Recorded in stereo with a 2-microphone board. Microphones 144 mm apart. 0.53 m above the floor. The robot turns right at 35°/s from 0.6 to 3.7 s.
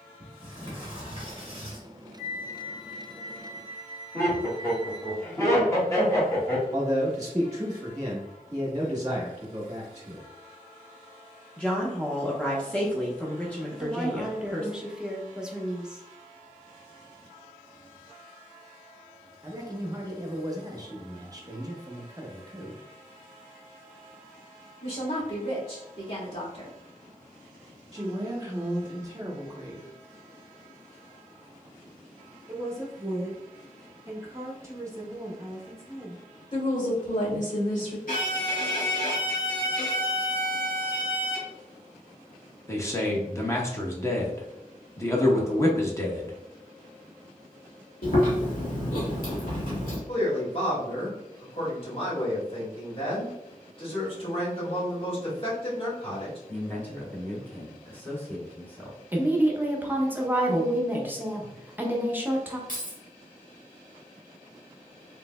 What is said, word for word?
Although, to speak truth for him, he had no desire to go back to it. John Hall arrived safely from Richmond, Virginia. The one auditor whom she feared was her niece. I reckon you hardly ever was at a shooting match, stranger, from the cut of the curve. We shall not be rich, began the doctor. She ran home in terrible grief. It was of wood and carved to resemble an elephant's head. The rules of politeness in this regard. They say the master is dead. The other with the whip is dead. Clearly Wagner, according to my way of thinking then, deserves to rank among the most effective narcotics. The inventor of the new king associated himself. Immediately upon its arrival we met Sam, and in a short time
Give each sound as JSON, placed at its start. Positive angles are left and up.
{"t": 0.2, "sound": "a sliding door", "azimuth_deg": -105, "distance_m": 1.5}
{"t": 2.2, "sound": "a flute", "azimuth_deg": -25, "distance_m": 0.8}
{"t": 4.1, "sound": "laughter", "side_deg": 20, "distance_m": 1.4}
{"t": 6.7, "sound": "a man speaking", "side_deg": -25, "distance_m": 1.0}
{"t": 11.6, "sound": "a woman speaking", "side_deg": 10, "distance_m": 0.6}
{"t": 13.7, "sound": "a woman speaking", "side_deg": -5, "distance_m": 0.7}
{"t": 19.4, "sound": "a man speaking", "side_deg": -25, "distance_m": 0.7}
{"t": 24.8, "sound": "a woman speaking", "side_deg": 50, "distance_m": 1.7}
{"t": 27.9, "sound": "a woman speaking", "side_deg": -25, "distance_m": 1.0}
{"t": 32.5, "sound": "a woman speaking", "side_deg": -20, "distance_m": 0.7}
{"t": 36.5, "sound": "a woman speaking", "side_deg": 60, "distance_m": 2.0}
{"t": 38.1, "sound": "a violin", "side_deg": 75, "distance_m": 1.8}
{"t": 42.7, "sound": "a man speaking", "side_deg": 20, "distance_m": 0.7}
{"t": 48.0, "sound": "chewing", "side_deg": 75, "distance_m": 1.8}
{"t": 50.1, "sound": "a man speaking", "side_deg": 40, "distance_m": 1.5}
{"t": 56.5, "sound": "a man speaking", "side_deg": 10, "distance_m": 1.2}
{"t": 59.1, "sound": "a woman speaking", "side_deg": -15, "distance_m": 0.7}
{"t": 62.7, "sound": "keys jangling", "side_deg": 65, "distance_m": 1.6}